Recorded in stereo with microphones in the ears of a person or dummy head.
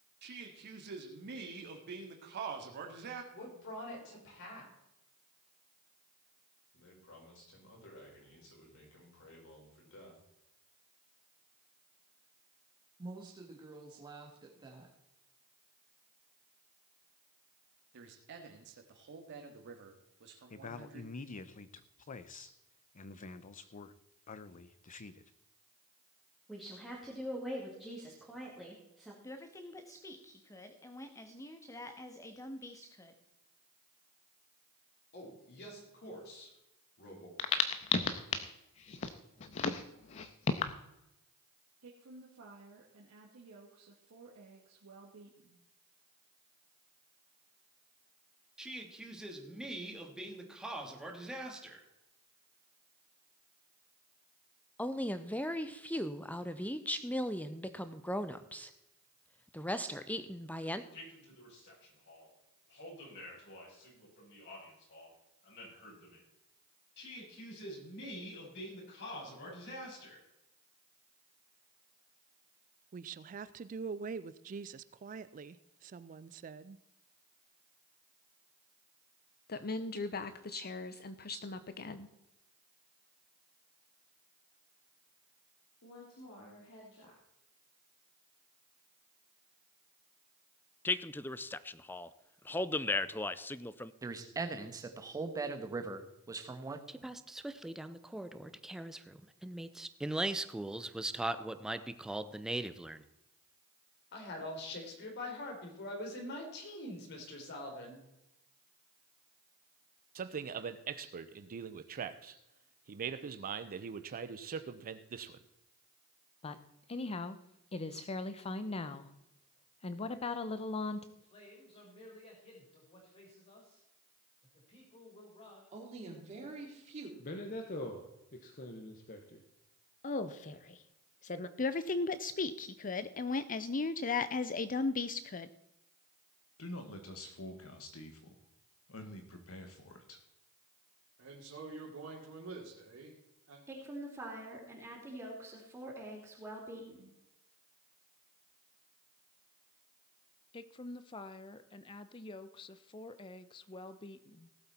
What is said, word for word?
She accuses me of being the cause of our disaster. What brought it to Pat? They promised him other agonies that would make him pray along for death. Most of the girls laughed at that. There is evidence that the whole bed of the river was from... A battle immediately took place, and the Vandals were utterly defeated. We shall have to do away with Jesus quietly. Self do everything but speak, he could, and went as near to that as a dumb beast could. Oh, yes, of course, Robo. Take from the fire and add the yolks of four eggs well beaten. She accuses me of being the cause of our disaster. Only a very few out of each million become grown-ups. The rest are eaten by en- Take them to the reception hall. Hold them there till I signal from the audience hall, and then herd them in. She accuses me of being the cause of our disaster. We shall have to do away with Jesus quietly, someone said. The men drew back the chairs and pushed them up again. Once more, her head dropped. Take them to the reception hall and hold them there till I signal from... There is evidence that the whole bed of the river was from one... She passed swiftly down the corridor to Kara's room and made... In lay schools was taught what might be called the native learning. I had all Shakespeare by heart before I was in my teens, Mister Sullivan. Something of an expert in dealing with traps. He made up his mind that he would try to circumvent this one. But anyhow, it is fairly fine now. And what about a little on... Flames are merely a hint of what faces us, but the people will run... Only a very few... Benedetto, exclaimed an inspector. Oh, fairy, said M- do everything but speak, he could, and went as near to that as a dumb beast could. Do not let us forecast evil, only prepare for it. And so you're going to enlist, eh? And take from the fire and add the yolks of four eggs well beaten. Take from the fire and add the yolks of four eggs well beaten.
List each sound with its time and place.
0.2 s a man speaking: 50° right (ahead or behind), 2 m
3.3 s a woman speaking: 65° left (ahead or behind), 5.5 m
6.7 s a man speaking: 75° left (ahead or behind), 5.5 m
13.0 s a woman speaking: 20° right (ahead or behind), 1.7 m
17.9 s a man speaking: 55° right (ahead or behind), 2 m
20.5 s a man speaking: 40° left (ahead or behind), 0.7 m
26.5 s a woman speaking: centre (ahead or behind), 2.5 m
29.2 s a woman speaking: 20° left (ahead or behind), 1.5 m
35.1 s a man speaking: 55° left (ahead or behind), 4 m
37.4 s a crack: 30° left (ahead or behind), 0.7 m
41.8 s a woman speaking: 75° right (ahead or behind), 2.5 m
48.6 s a man speaking: 5° right (ahead or behind), 2.5 m
54.8 s a woman speaking: 10° left (ahead or behind), 0.7 m
60.9 s a man speaking: 60° left (ahead or behind), 8.5 m
67.0 s a man speaking: 65° left (ahead or behind), 7.5 m
72.9 s a woman speaking: 35° right (ahead or behind), 0.5 m
79.5 s a woman speaking: 50° left (ahead or behind), 1.0 m
85.8 s a woman speaking: 75° left (ahead or behind), 3 m
90.8 s a man speaking: 10° left (ahead or behind), 0.5 m
94.0 s a man speaking: 15° right (ahead or behind), 1.2 m
96.9 s a woman speaking: centre (ahead or behind), 0.8 m
100.0 s a man speaking: 5° right (ahead or behind), 0.7 m
104.1 s a woman speaking: 60° left (ahead or behind), 3.5 m
110.2 s a man speaking: 45° right (ahead or behind), 0.9 m
116.4 s a woman speaking: 35° left (ahead or behind), 0.8 m
121.2 s a man speaking: 35° left (ahead or behind), 4 m
125.7 s a woman speaking: 40° right (ahead or behind), 3.5 m
127.2 s a man speaking: 45° left (ahead or behind), 1.4 m
130.0 s a woman speaking: 40° left (ahead or behind), 0.9 m
131.6 s a woman speaking: 40° left (ahead or behind), 0.6 m
136.6 s a man speaking: 70° left (ahead or behind), 1.9 m
141.2 s a man speaking: 70° right (ahead or behind), 3 m
143.7 s a woman speaking: 15° right (ahead or behind), 3.5 m
150.5 s a woman speaking: 25° left (ahead or behind), 0.8 m